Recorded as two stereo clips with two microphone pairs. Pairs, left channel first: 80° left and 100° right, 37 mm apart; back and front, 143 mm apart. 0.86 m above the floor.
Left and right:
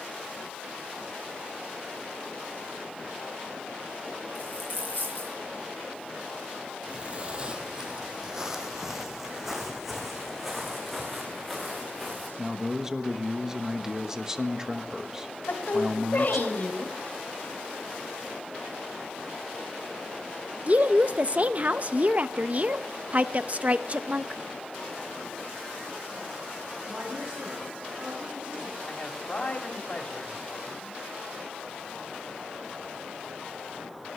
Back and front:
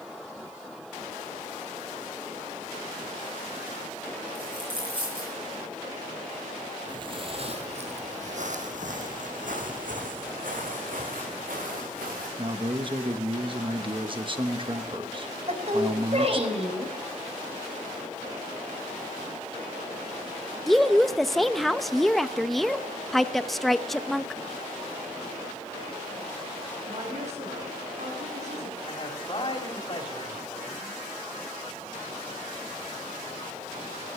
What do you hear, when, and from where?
4.3 s a dropped coin: 50° left, 9.5 m
6.9 s footsteps: 50° right, 1.5 m; by 12.3 s 10° right, 5.5 m
12.4 s a man speaking: 30° right, 1.2 m
15.5 s a woman speaking: 45° left, 3.5 m
20.7 s a woman speaking: 90° right, 0.7 m
26.9 s a woman speaking: 45° right, 7 m
28.9 s a man speaking: 135° left, 3 m